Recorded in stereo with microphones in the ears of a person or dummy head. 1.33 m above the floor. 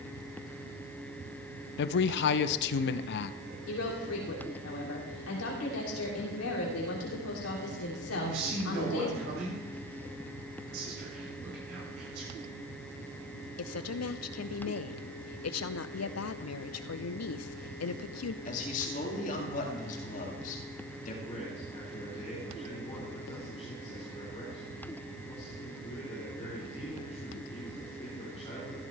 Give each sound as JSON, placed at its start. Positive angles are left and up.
{"t": 1.8, "sound": "a man speaking", "side_deg": 65, "distance_m": 0.6}
{"t": 3.7, "sound": "a woman speaking", "side_deg": 85, "distance_m": 3.0}
{"t": 8.1, "sound": "a man speaking", "side_deg": -85, "distance_m": 6.5}
{"t": 13.6, "sound": "a woman speaking", "side_deg": 80, "distance_m": 0.6}
{"t": 18.4, "sound": "a man speaking", "side_deg": 50, "distance_m": 2.5}
{"t": 21.2, "sound": "a man speaking", "side_deg": 30, "distance_m": 4.5}